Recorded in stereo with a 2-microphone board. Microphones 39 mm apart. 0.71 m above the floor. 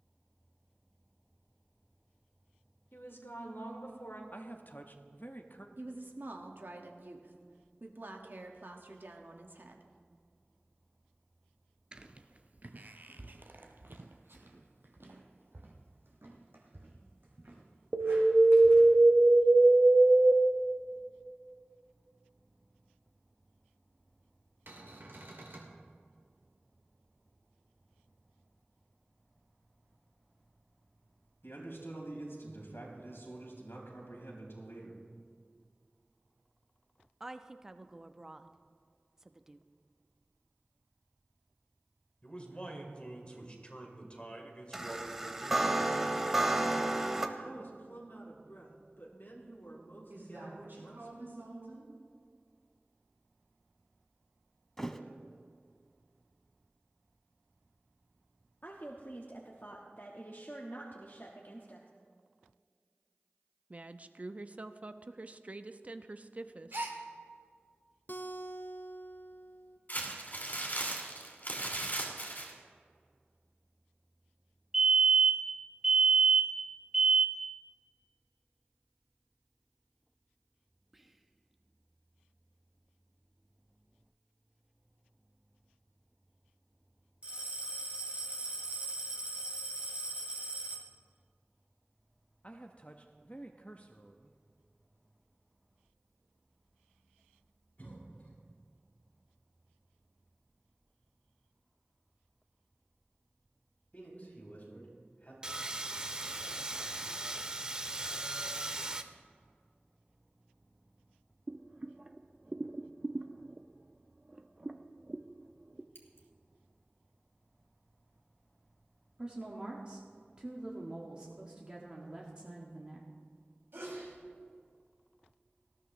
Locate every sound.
2.9 s a woman speaking: 70° left (ahead or behind), 2.0 m
4.3 s a man speaking: 50° left (ahead or behind), 0.9 m
5.8 s a woman speaking: 55° right (ahead or behind), 1.3 m
11.9 s footsteps: 25° right (ahead or behind), 0.8 m; by 18.9 s 65° right (ahead or behind), 4 m
17.9 s an alarm: 35° right (ahead or behind), 1.1 m
24.7 s a cupboard door: 60° right (ahead or behind), 2.5 m
31.4 s a man speaking: 70° left (ahead or behind), 4 m
37.2 s a woman speaking: 10° right (ahead or behind), 0.6 m
42.2 s a man speaking: 25° left (ahead or behind), 2 m
44.7 s a chime: 10° right (ahead or behind), 0.9 m
47.4 s a woman speaking: 65° left (ahead or behind), 2 m
50.1 s a woman speaking: 60° right (ahead or behind), 6.5 m
54.8 s a thud: 10° left (ahead or behind), 0.8 m
58.6 s a woman speaking: 55° left (ahead or behind), 1.1 m
63.7 s a woman speaking: 35° right (ahead or behind), 0.6 m
66.7 s a gasp: 65° right (ahead or behind), 1.6 m
68.1 s a guitar: 55° left (ahead or behind), 0.6 m
69.9 s crumpling: 45° left (ahead or behind), 2.5 m
74.7 s a fire alarm: 10° right (ahead or behind), 4 m
80.9 s whispering: centre (ahead or behind), 0.9 m
87.2 s a bell: 25° right (ahead or behind), 1.8 m
92.4 s a man speaking: 35° left (ahead or behind), 0.6 m
97.8 s a cough: 40° left (ahead or behind), 6.5 m
103.9 s a man speaking: 35° left (ahead or behind), 5 m
105.4 s sawing: 20° right (ahead or behind), 0.7 m
111.5 s boiling: 20° right (ahead or behind), 0.6 m
116.0 s scissors: 65° left (ahead or behind), 2.5 m
119.2 s a woman speaking: 25° right (ahead or behind), 1.4 m
123.7 s a sneeze: 70° right (ahead or behind), 5 m